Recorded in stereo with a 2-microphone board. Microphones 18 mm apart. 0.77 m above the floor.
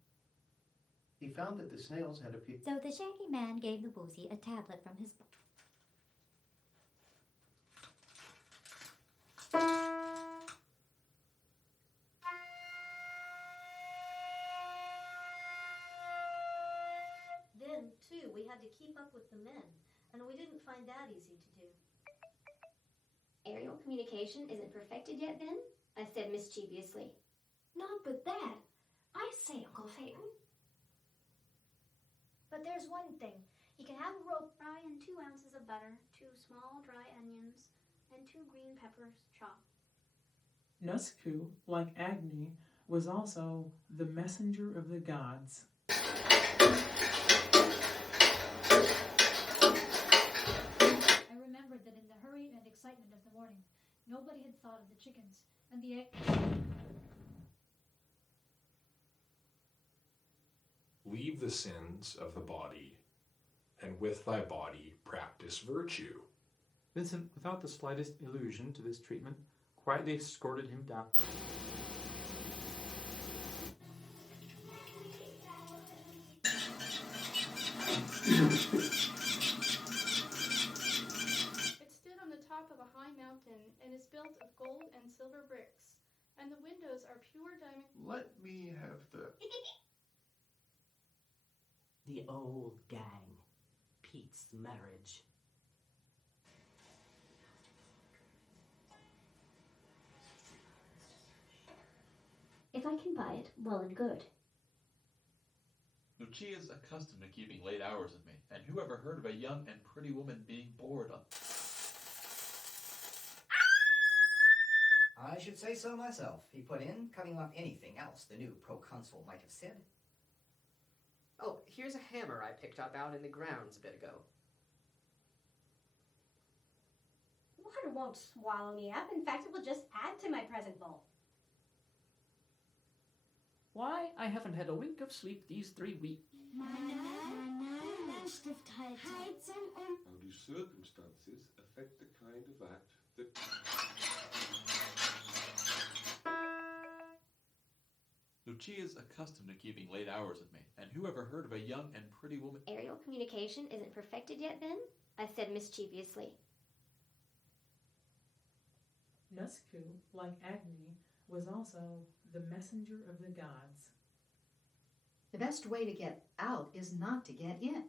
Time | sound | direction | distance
1.2 | a man speaking | 20° right (ahead or behind) | 2.5 m
2.6 | a woman speaking | 30° right (ahead or behind) | 0.6 m
5.3 | tearing paper | 40° right (ahead or behind) | 1.5 m
9.5 | a piano | 40° right (ahead or behind) | 1.9 m
12.2 | a flute | 20° right (ahead or behind) | 0.6 m
17.5 | a woman speaking | 35° left (ahead or behind) | 1.2 m
23.4 | a woman speaking | 40° right (ahead or behind) | 2.0 m
27.8 | a woman speaking | 50° right (ahead or behind) | 1.8 m
32.5 | a woman speaking | 45° left (ahead or behind) | 1.2 m
34.6 | a woman speaking | 40° right (ahead or behind) | 2.5 m
40.8 | a woman speaking | 25° right (ahead or behind) | 2 m
45.9 | ticking | 45° right (ahead or behind) | 0.5 m
51.3 | a woman speaking | 60° right (ahead or behind) | 2 m
56.1 | a whoosh | 10° left (ahead or behind) | 0.5 m
61.0 | a man speaking | 5° right (ahead or behind) | 0.9 m
67.0 | a man speaking | 35° left (ahead or behind) | 0.7 m
71.1 | a hiss | 60° left (ahead or behind) | 0.7 m
73.8 | a running tap | 50° right (ahead or behind) | 1.6 m
76.4 | a bird | 30° right (ahead or behind) | 1.1 m
81.8 | a woman speaking | 30° left (ahead or behind) | 0.8 m
87.9 | a man speaking | 45° left (ahead or behind) | 1.4 m
89.4 | a giggle | 40° right (ahead or behind) | 1.8 m
92.0 | a man speaking | 30° left (ahead or behind) | 0.8 m
96.4 | whispering | 35° right (ahead or behind) | 2 m
102.7 | a woman speaking | 40° right (ahead or behind) | 1.9 m
106.2 | a man speaking | 60° left (ahead or behind) | 0.8 m
111.3 | frying | 25° right (ahead or behind) | 1.4 m
113.5 | a scream | 45° left (ahead or behind) | 1.2 m
115.2 | a man speaking | 30° right (ahead or behind) | 1.9 m
121.4 | a man speaking | 10° left (ahead or behind) | 0.7 m
127.6 | a woman speaking | 45° right (ahead or behind) | 1.3 m
133.8 | a man speaking | 10° left (ahead or behind) | 0.5 m
136.3 | a cupboard door | centre (ahead or behind) | 1.2 m
140.1 | a man speaking | 55° right (ahead or behind) | 1.1 m
143.3 | a squeak | 45° right (ahead or behind) | 0.9 m
146.2 | a piano | 55° right (ahead or behind) | 1.0 m
148.5 | a man speaking | 15° left (ahead or behind) | 0.6 m
152.7 | a woman speaking | 40° left (ahead or behind) | 0.5 m
159.3 | a woman speaking | 15° right (ahead or behind) | 1.4 m
165.3 | a woman speaking | 55° right (ahead or behind) | 1.5 m